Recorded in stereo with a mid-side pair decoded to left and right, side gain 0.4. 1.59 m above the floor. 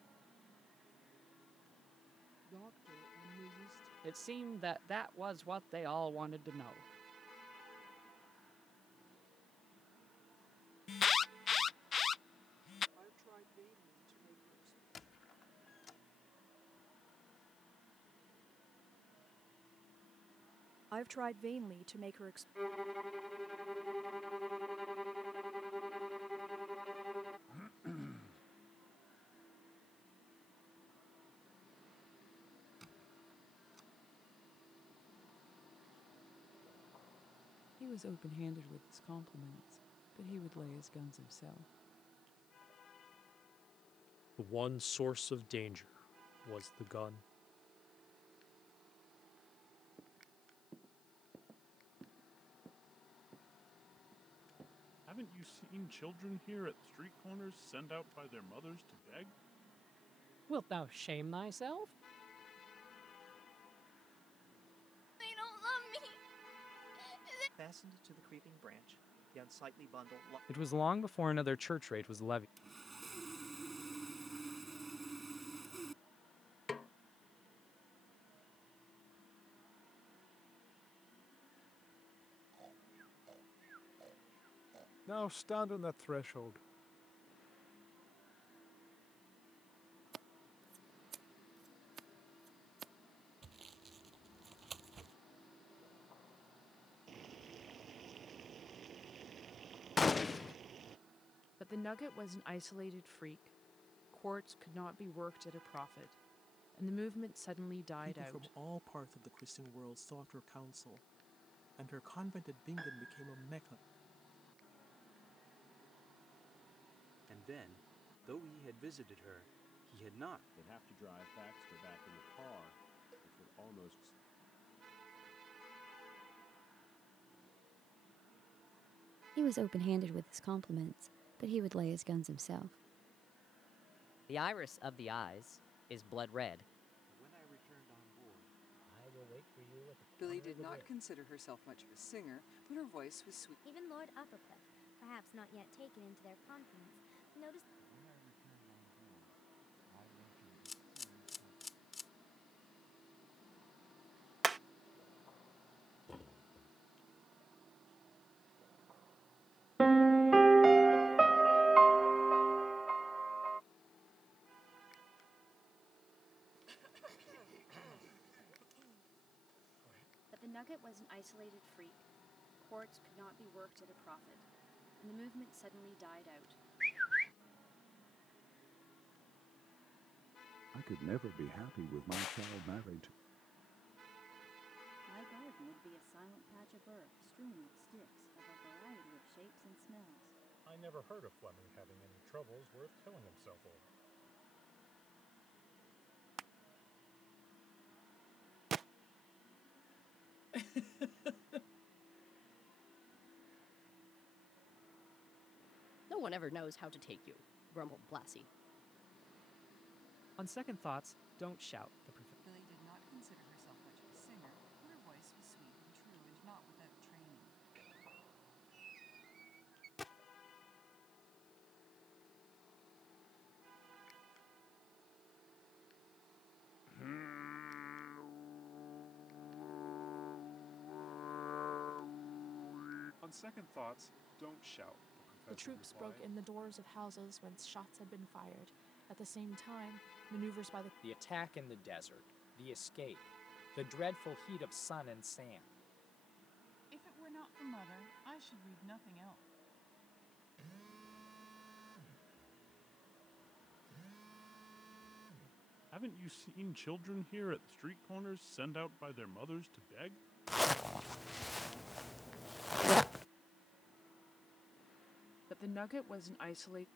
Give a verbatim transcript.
Doctor and Missus It seemed that that was what they all wanted to know. I've tried vainly to make her exp- He was open-handed with his compliments, but he would lay his guns himself. The one source of danger was the gun. Haven't you seen children here at street corners sent out by their mothers to beg? Wilt thou shame thyself? They don't love me. Fastened to the creeping branch, the unsightly bundle... Lo- it was long before another church rate was levied. Now stand on that threshold. But the Nugget was an isolated freak. Quartz could not be worked at a profit, and the movement suddenly died People out. From all parts of the Christian world sought her counsel, and her convent at Bingen became a mecca. And then, though he had visited her, he had not. They'd have to drive Baxter back in the car, which would almost... He was open-handed with his compliments, but he would lay his guns himself. The iris of the eyes is blood red. When I returned on board, I will wait for you at the Billy did not consider herself much of a singer, but her voice was sweet. Even Lord Uppercliff, perhaps not yet taken into their confidence, noticed... When I returned on board, I mentioned But the Nugget was an isolated freak. Quartz could not be worked at a profit, and the movement suddenly died out. I could never be happy with my child married. My garden would be a silent patch of earth strewn with sticks of a variety of shapes and smells. I never heard of Fleming having any troubles worth killing himself over. No one ever knows how to take you, grumbled Blassie. On second thoughts, don't shout. The prof- Billy did not consider herself much of a singer, but her voice was sweet and true and not without training. On second thoughts, don't shout. The, the troops replied. Broke in the doors of houses whence shots had been fired. At the same time, maneuvers by the... The attack in the desert, the escape, the dreadful heat of sun and sand. If it were not for Mother, I should read nothing else. Haven't you seen children here at the street corners sent out by their mothers to beg? But the Nugget was an isolated...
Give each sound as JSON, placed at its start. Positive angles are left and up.
{"t": 2.5, "sound": "a woman speaking", "azimuth_deg": -35}
{"t": 4.0, "sound": "a man speaking", "azimuth_deg": -45}
{"t": 10.9, "sound": "an alarm", "azimuth_deg": 50}
{"t": 13.0, "sound": "a woman speaking", "azimuth_deg": -60}
{"t": 14.9, "sound": "a squeak", "azimuth_deg": 50}
{"t": 20.9, "sound": "a woman speaking", "azimuth_deg": -45}
{"t": 22.6, "sound": "a violin", "azimuth_deg": 5}
{"t": 27.5, "sound": "throat clearing", "azimuth_deg": 5}
{"t": 32.8, "sound": "a squeak", "azimuth_deg": -15}
{"t": 37.8, "sound": "a woman speaking", "azimuth_deg": 45}
{"t": 44.4, "sound": "a man speaking", "azimuth_deg": 55}
{"t": 50.0, "sound": "footsteps", "azimuth_deg": -30}
{"t": 55.1, "sound": "a man speaking", "azimuth_deg": -5}
{"t": 60.5, "sound": "a man speaking", "azimuth_deg": -45}
{"t": 65.2, "sound": "crying", "azimuth_deg": 10}
{"t": 67.6, "sound": "a man speaking", "azimuth_deg": -65}
{"t": 70.5, "sound": "a man speaking", "azimuth_deg": 40}
{"t": 72.6, "sound": "sawing", "azimuth_deg": -25}
{"t": 76.7, "sound": "a snare drum", "azimuth_deg": 35}
{"t": 82.5, "sound": "snoring", "azimuth_deg": -45}
{"t": 85.1, "sound": "a man speaking", "azimuth_deg": 25}
{"t": 90.1, "sound": "scissors", "azimuth_deg": -60}
{"t": 93.4, "sound": "sawing", "azimuth_deg": -45}
{"t": 97.1, "sound": "boiling", "azimuth_deg": -55}
{"t": 100.0, "sound": "a gunshot", "azimuth_deg": 30}
{"t": 101.6, "sound": "a woman speaking", "azimuth_deg": 10}
{"t": 108.0, "sound": "a woman speaking", "azimuth_deg": -15}
{"t": 112.8, "sound": "a piano", "azimuth_deg": -25}
{"t": 117.3, "sound": "a man speaking", "azimuth_deg": -45}
{"t": 120.6, "sound": "a man speaking", "azimuth_deg": 35}
{"t": 123.1, "sound": "a cowbell", "azimuth_deg": -15}
{"t": 129.4, "sound": "a woman speaking", "azimuth_deg": -65}
{"t": 134.3, "sound": "a man speaking", "azimuth_deg": 55}
{"t": 137.1, "sound": "a man speaking", "azimuth_deg": -30}
{"t": 138.8, "sound": "a man speaking", "azimuth_deg": -15}
{"t": 140.2, "sound": "a woman speaking", "azimuth_deg": 70}
{"t": 143.7, "sound": "a woman speaking", "azimuth_deg": 55}
{"t": 147.8, "sound": "a man speaking", "azimuth_deg": -70}
{"t": 150.7, "sound": "a camera shutter", "azimuth_deg": 30}
{"t": 154.4, "sound": "hammering", "azimuth_deg": -40}
{"t": 156.1, "sound": "a thud", "azimuth_deg": 20}
{"t": 159.8, "sound": "a piano", "azimuth_deg": -25}
{"t": 166.6, "sound": "throat clearing", "azimuth_deg": -35}
{"t": 170.3, "sound": "a woman speaking", "azimuth_deg": -15}
{"t": 176.8, "sound": "a bird", "azimuth_deg": 0}
{"t": 180.7, "sound": "a man speaking", "azimuth_deg": -70}
{"t": 182.1, "sound": "a gunshot", "azimuth_deg": 70}
{"t": 185.1, "sound": "a woman speaking", "azimuth_deg": -25}
{"t": 190.7, "sound": "a man speaking", "azimuth_deg": -35}
{"t": 196.4, "sound": "crushing", "azimuth_deg": -60}
{"t": 198.7, "sound": "a gunshot", "azimuth_deg": -55}
{"t": 200.5, "sound": "a giggle", "azimuth_deg": 65}
{"t": 206.1, "sound": "a woman speaking", "azimuth_deg": 50}
{"t": 210.4, "sound": "a man speaking", "azimuth_deg": 5}
{"t": 212.4, "sound": "a woman speaking", "azimuth_deg": -60}
{"t": 217.8, "sound": "a squeak", "azimuth_deg": -55}
{"t": 220.0, "sound": "a gunshot", "azimuth_deg": 20}
{"t": 226.9, "sound": "singing", "azimuth_deg": 70}
{"t": 233.2, "sound": "a man speaking", "azimuth_deg": 0}
{"t": 235.5, "sound": "a woman speaking", "azimuth_deg": -50}
{"t": 241.0, "sound": "a man speaking", "azimuth_deg": 50}
{"t": 246.9, "sound": "a woman speaking", "azimuth_deg": -15}
{"t": 250.6, "sound": "a phone buzzing", "azimuth_deg": -35}
{"t": 255.9, "sound": "a man speaking", "azimuth_deg": -5}
{"t": 260.5, "sound": "a zipper", "azimuth_deg": 10}
{"t": 265.5, "sound": "a woman speaking", "azimuth_deg": 30}